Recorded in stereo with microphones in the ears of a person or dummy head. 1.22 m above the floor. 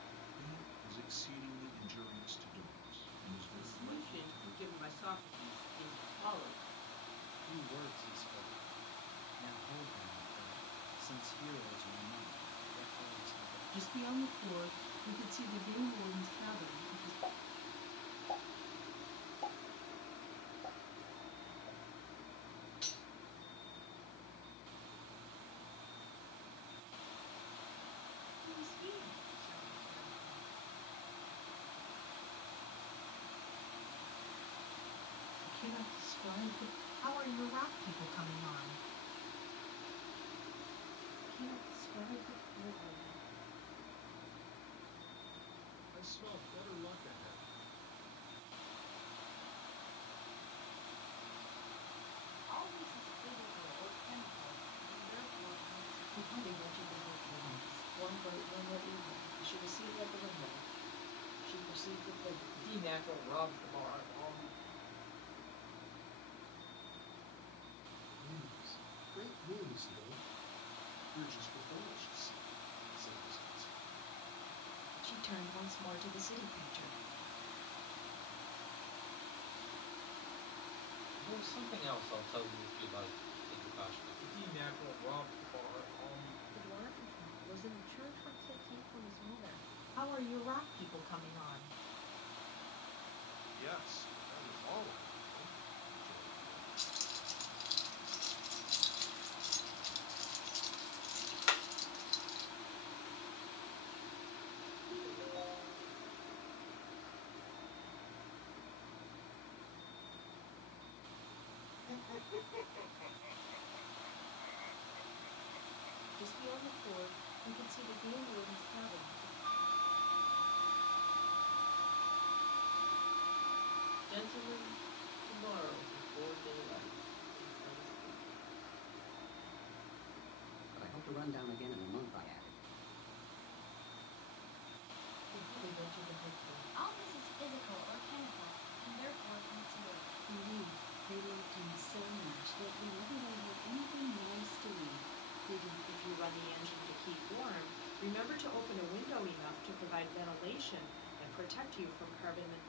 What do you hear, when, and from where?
0.4 s a man speaking: 85° right, 0.8 m
3.6 s a man speaking: 65° left (ahead or behind), 2 m
7.5 s a man speaking: 35° left (ahead or behind), 0.5 m
13.7 s a woman speaking: 70° right (ahead or behind), 0.9 m
17.2 s a pop: 20° left (ahead or behind), 1.0 m
22.8 s cutlery clinking: 10° left (ahead or behind), 1.0 m
28.4 s a woman speaking: 55° right (ahead or behind), 0.7 m
35.4 s a woman speaking: 70° left (ahead or behind), 1.8 m
37.0 s a woman speaking: 45° left (ahead or behind), 1.8 m
41.2 s a woman speaking: 75° left (ahead or behind), 1.6 m
45.9 s a man speaking: 15° right (ahead or behind), 1.1 m
52.5 s a woman speaking: 45° left (ahead or behind), 1.7 m
56.1 s a woman speaking: centre (ahead or behind), 1.5 m
58.0 s a woman speaking: 35° left (ahead or behind), 1.3 m
62.5 s a woman speaking: 55° left (ahead or behind), 1.1 m
68.2 s a man speaking: 5° right (ahead or behind), 1.4 m
71.1 s a man speaking: 55° left (ahead or behind), 1.5 m
75.0 s a woman speaking: 40° left (ahead or behind), 1.2 m
81.2 s a man speaking: 10° left (ahead or behind), 1.3 m
84.2 s a woman speaking: 45° left (ahead or behind), 0.8 m
86.5 s a woman speaking: 15° right (ahead or behind), 0.9 m
90.0 s a woman speaking: 35° left (ahead or behind), 0.8 m
93.5 s a man speaking: 75° left (ahead or behind), 0.7 m
96.8 s keys jangling: 50° left (ahead or behind), 1.2 m
101.5 s hammering: 70° left (ahead or behind), 1.1 m
104.9 s a ringtone: 30° right (ahead or behind), 0.8 m
111.9 s laughter: 60° left (ahead or behind), 2.0 m
116.2 s a woman speaking: 80° left, 1.2 m
119.4 s a flute: 60° right (ahead or behind), 0.6 m
124.1 s a woman speaking: 65° left (ahead or behind), 1.8 m
130.8 s a man speaking: 60° left (ahead or behind), 0.8 m
135.3 s a woman speaking: 50° right (ahead or behind), 0.6 m
136.7 s a woman speaking: 30° left (ahead or behind), 1.4 m
140.3 s a woman speaking: 40° right (ahead or behind), 0.5 m
145.9 s a woman speaking: 75° left (ahead or behind), 1.3 m